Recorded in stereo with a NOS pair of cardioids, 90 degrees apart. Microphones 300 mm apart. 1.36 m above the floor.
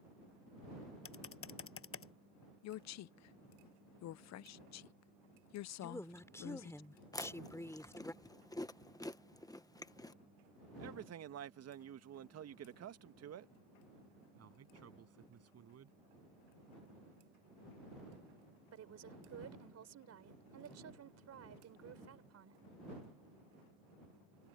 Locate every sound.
1.1 s typing on a keyboard: 50° left
2.6 s a woman speaking: 65° left
5.8 s a woman speaking: 10° left
7.1 s chewing: 10° left
10.8 s a man speaking: 60° right
14.3 s a man speaking: 55° right
18.7 s a woman speaking: 60° right